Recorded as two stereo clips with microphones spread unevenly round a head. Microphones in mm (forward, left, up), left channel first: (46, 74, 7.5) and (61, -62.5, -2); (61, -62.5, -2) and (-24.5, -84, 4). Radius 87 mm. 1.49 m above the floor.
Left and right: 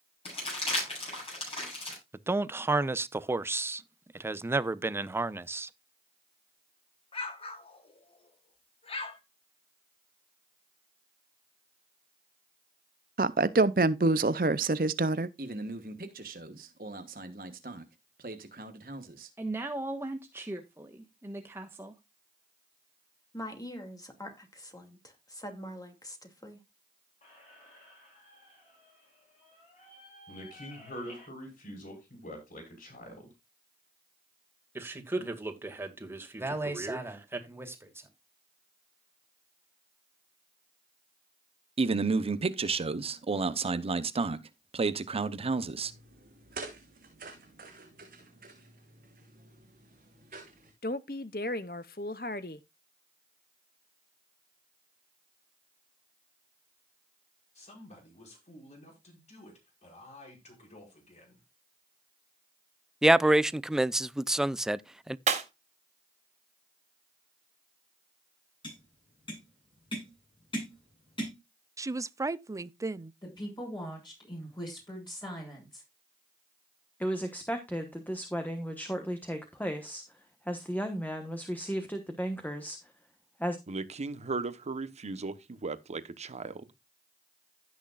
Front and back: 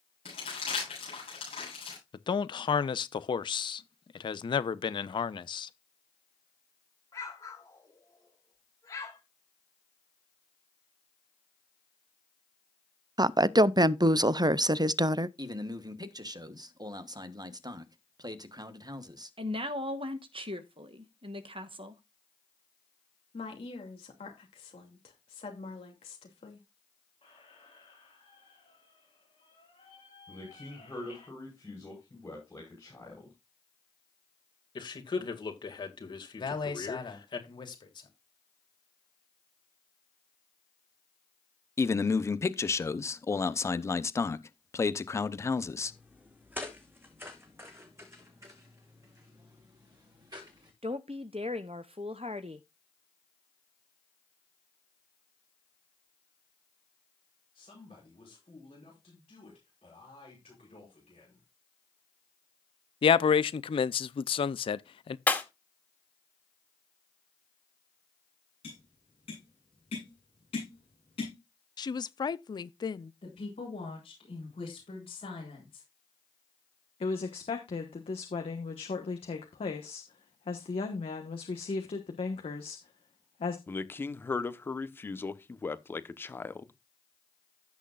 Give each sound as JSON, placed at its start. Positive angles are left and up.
{"t": 0.2, "sound": "crumpling", "azimuth_deg": 55, "distance_m": 9.0}
{"t": 2.1, "sound": "a man speaking", "azimuth_deg": -10, "distance_m": 0.7}
{"t": 7.1, "sound": "an explosion", "azimuth_deg": 75, "distance_m": 1.3}
{"t": 13.2, "sound": "a woman speaking", "azimuth_deg": -125, "distance_m": 0.5}
{"t": 15.4, "sound": "a man speaking", "azimuth_deg": -125, "distance_m": 1.3}
{"t": 19.4, "sound": "a woman speaking", "azimuth_deg": -160, "distance_m": 1.2}
{"t": 23.3, "sound": "a woman speaking", "azimuth_deg": 35, "distance_m": 2.5}
{"t": 27.2, "sound": "a squeak", "azimuth_deg": 65, "distance_m": 7.0}
{"t": 30.3, "sound": "a man speaking", "azimuth_deg": 85, "distance_m": 5.0}
{"t": 34.8, "sound": "a man speaking", "azimuth_deg": -10, "distance_m": 2.0}
{"t": 36.4, "sound": "a man speaking", "azimuth_deg": -10, "distance_m": 3.0}
{"t": 41.8, "sound": "a man speaking", "azimuth_deg": -40, "distance_m": 0.8}
{"t": 45.8, "sound": "footsteps", "azimuth_deg": -95, "distance_m": 3.5}
{"t": 50.8, "sound": "a woman speaking", "azimuth_deg": 140, "distance_m": 0.6}
{"t": 57.5, "sound": "a man speaking", "azimuth_deg": 65, "distance_m": 5.5}
{"t": 63.0, "sound": "a man speaking", "azimuth_deg": 0, "distance_m": 0.6}
{"t": 65.3, "sound": "breaking glass", "azimuth_deg": -55, "distance_m": 2.0}
{"t": 68.6, "sound": "tapping", "azimuth_deg": 45, "distance_m": 9.0}
{"t": 71.8, "sound": "a woman speaking", "azimuth_deg": -20, "distance_m": 0.6}
{"t": 73.2, "sound": "a woman speaking", "azimuth_deg": 40, "distance_m": 6.5}
{"t": 77.0, "sound": "a woman speaking", "azimuth_deg": 20, "distance_m": 1.3}
{"t": 83.7, "sound": "a man speaking", "azimuth_deg": -50, "distance_m": 1.0}